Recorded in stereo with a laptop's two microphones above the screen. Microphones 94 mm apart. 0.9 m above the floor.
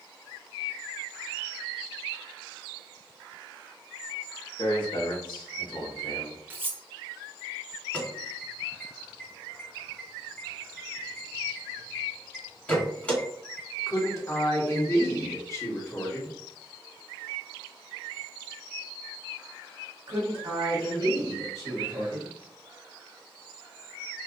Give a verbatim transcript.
Various parents and told a tale. Couldn't I indeed, she retorted. Couldn't I indeed, she retorted.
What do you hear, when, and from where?
4.6 s a man speaking: 60° left (ahead or behind), 1.6 m
6.5 s cutlery clinking: 25° right (ahead or behind), 0.8 m
7.9 s an alarm: 15° left (ahead or behind), 2 m
13.9 s a man speaking: 30° left (ahead or behind), 1.8 m
20.1 s a man speaking: 65° right (ahead or behind), 1.8 m